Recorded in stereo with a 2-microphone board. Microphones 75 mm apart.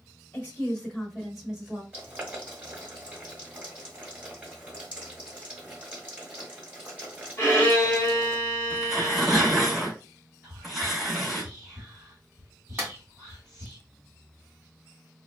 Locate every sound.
0.3 s a woman speaking: 25° left (ahead or behind), 1.0 m; by 1.8 s 15° right (ahead or behind), 0.9 m
1.9 s boiling: 20° right (ahead or behind), 1.4 m
7.4 s a violin: 30° left (ahead or behind), 1.4 m
8.7 s tearing paper: centre (ahead or behind), 1.1 m
10.4 s whispering: 30° right (ahead or behind), 1.7 m
12.8 s a clap: 25° right (ahead or behind), 1.6 m